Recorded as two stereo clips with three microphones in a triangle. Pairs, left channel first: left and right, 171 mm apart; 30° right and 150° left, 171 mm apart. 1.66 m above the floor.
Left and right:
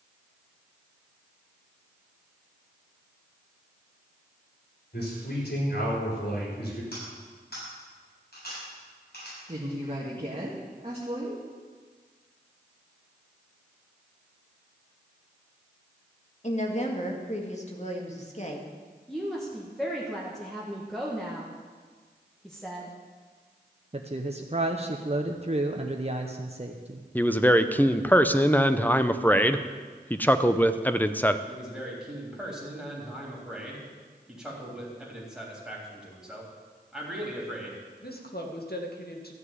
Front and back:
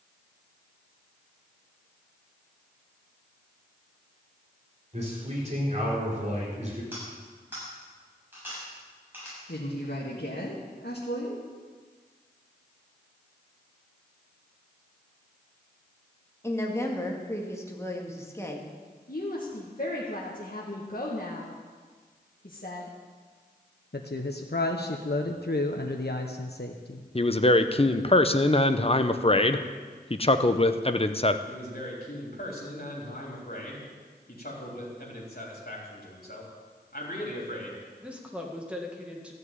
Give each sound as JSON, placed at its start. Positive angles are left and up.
{"t": 4.9, "sound": "a man speaking", "azimuth_deg": 100, "distance_m": 4.5}
{"t": 6.9, "sound": "cutlery clinking", "azimuth_deg": 70, "distance_m": 7.5}
{"t": 9.5, "sound": "a woman speaking", "azimuth_deg": -35, "distance_m": 1.9}
{"t": 16.4, "sound": "a woman speaking", "azimuth_deg": 45, "distance_m": 2.0}
{"t": 19.1, "sound": "a woman speaking", "azimuth_deg": 0, "distance_m": 1.6}
{"t": 23.9, "sound": "a man speaking", "azimuth_deg": -40, "distance_m": 0.9}
{"t": 27.1, "sound": "a man speaking", "azimuth_deg": 10, "distance_m": 0.7}
{"t": 31.5, "sound": "a man speaking", "azimuth_deg": -5, "distance_m": 3.5}
{"t": 38.0, "sound": "a woman speaking", "azimuth_deg": 65, "distance_m": 1.9}